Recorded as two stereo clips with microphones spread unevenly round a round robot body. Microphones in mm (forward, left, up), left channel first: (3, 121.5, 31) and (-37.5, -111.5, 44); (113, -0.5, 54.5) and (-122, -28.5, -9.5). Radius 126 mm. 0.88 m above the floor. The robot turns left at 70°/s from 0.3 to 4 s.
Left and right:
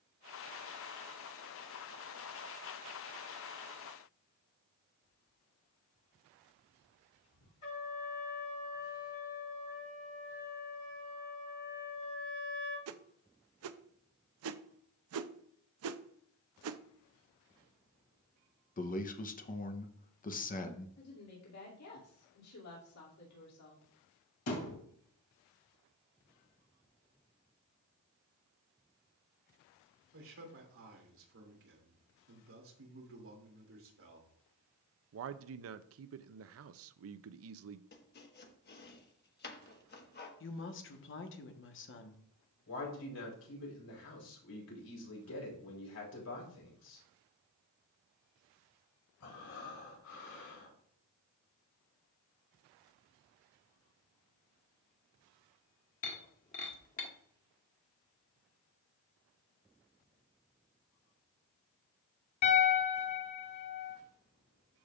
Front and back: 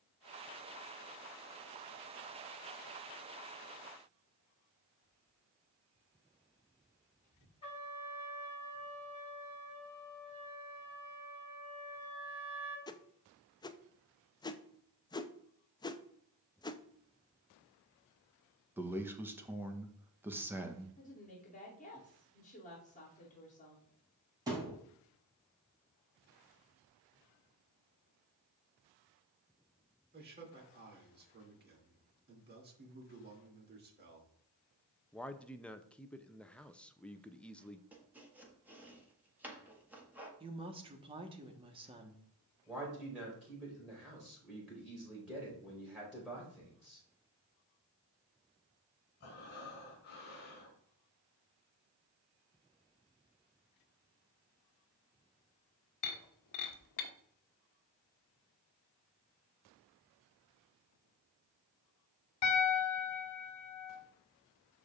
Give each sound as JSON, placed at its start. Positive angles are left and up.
{"t": 5.0, "sound": "footsteps", "azimuth_deg": 85, "distance_m": 5.0}
{"t": 7.6, "sound": "a trumpet", "azimuth_deg": 75, "distance_m": 5.0}
{"t": 12.9, "sound": "a whoosh", "azimuth_deg": -75, "distance_m": 0.5}
{"t": 18.8, "sound": "a man speaking", "azimuth_deg": 120, "distance_m": 0.9}
{"t": 21.0, "sound": "a woman speaking", "azimuth_deg": 70, "distance_m": 2.5}
{"t": 24.5, "sound": "a thud", "azimuth_deg": 110, "distance_m": 2.5}
{"t": 30.1, "sound": "a man speaking", "azimuth_deg": -135, "distance_m": 2.5}
{"t": 35.1, "sound": "a man speaking", "azimuth_deg": -90, "distance_m": 0.5}
{"t": 37.9, "sound": "chopping", "azimuth_deg": 115, "distance_m": 1.3}
{"t": 40.4, "sound": "a woman speaking", "azimuth_deg": 120, "distance_m": 1.2}
{"t": 42.7, "sound": "a man speaking", "azimuth_deg": 100, "distance_m": 5.0}
{"t": 49.2, "sound": "breathing", "azimuth_deg": 55, "distance_m": 4.0}
{"t": 56.0, "sound": "breaking glass", "azimuth_deg": 20, "distance_m": 1.4}
{"t": 62.4, "sound": "a piano", "azimuth_deg": 30, "distance_m": 2.5}